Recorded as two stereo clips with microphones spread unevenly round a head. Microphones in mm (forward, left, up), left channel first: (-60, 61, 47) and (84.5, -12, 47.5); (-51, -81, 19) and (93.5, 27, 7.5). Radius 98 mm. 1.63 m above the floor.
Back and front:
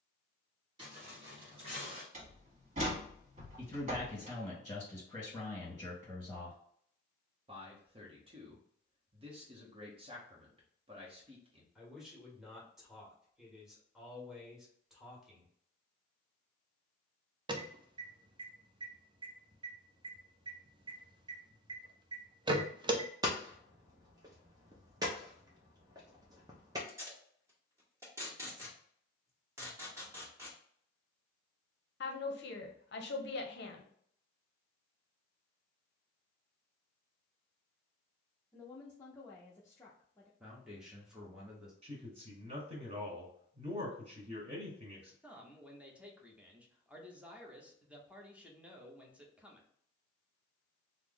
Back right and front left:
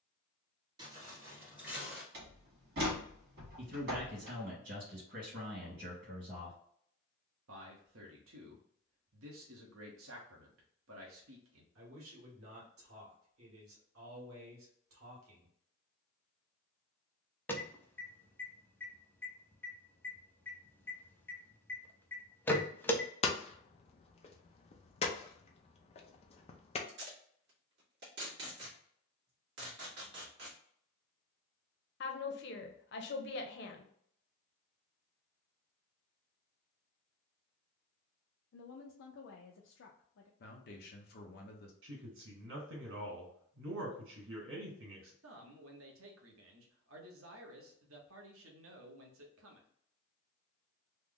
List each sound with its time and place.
0.8 s footsteps: 5° right, 1.7 m; by 2.0 s 55° right, 1.8 m
2.1 s a door slam: 20° left, 1.6 m
3.6 s a man speaking: 85° left, 1.6 m
7.5 s a man speaking: 30° left, 0.9 m
11.8 s a man speaking: 60° left, 1.4 m
17.5 s an alarm: 65° right, 0.6 m
23.2 s hammering: 95° right, 0.6 m
26.9 s tape being pulled: 45° left, 1.5 m
32.0 s a woman speaking: 175° right, 0.6 m
38.5 s a woman speaking: 130° right, 0.5 m
40.4 s a man speaking: 115° right, 0.8 m
41.8 s a man speaking: 30° left, 1.8 m
45.2 s a man speaking: 55° left, 0.9 m